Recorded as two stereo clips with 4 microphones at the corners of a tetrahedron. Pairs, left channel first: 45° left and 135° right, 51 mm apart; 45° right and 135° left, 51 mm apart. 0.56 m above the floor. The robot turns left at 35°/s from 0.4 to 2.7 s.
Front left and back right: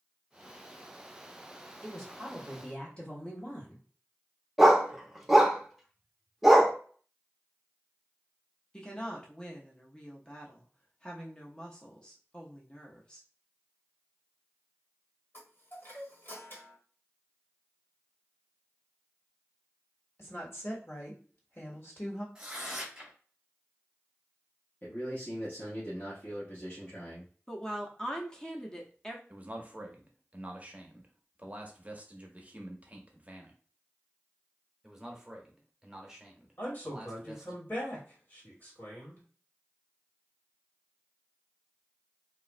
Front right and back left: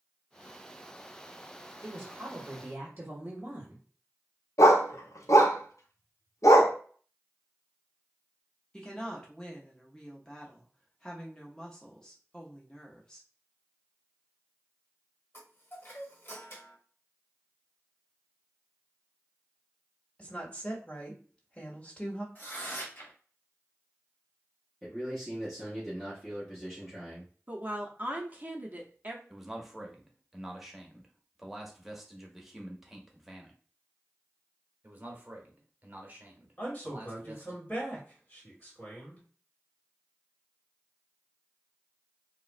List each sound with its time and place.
1.8 s a woman speaking: 130° left, 1.3 m; by 3.8 s 95° left, 1.3 m
4.6 s a dog barking: 50° right, 0.5 m
8.7 s a woman speaking: 5° left, 0.6 m
15.3 s a chime: 5° left, 1.1 m
20.2 s a woman speaking: 20° left, 1.3 m
22.4 s tearing paper: 60° right, 1.1 m
24.8 s a man speaking: 40° left, 1.0 m
27.5 s a woman speaking: 110° left, 0.6 m
29.3 s a man speaking: 140° right, 0.6 m
34.8 s a man speaking: 155° left, 0.8 m
36.6 s a man speaking: 10° left, 1.5 m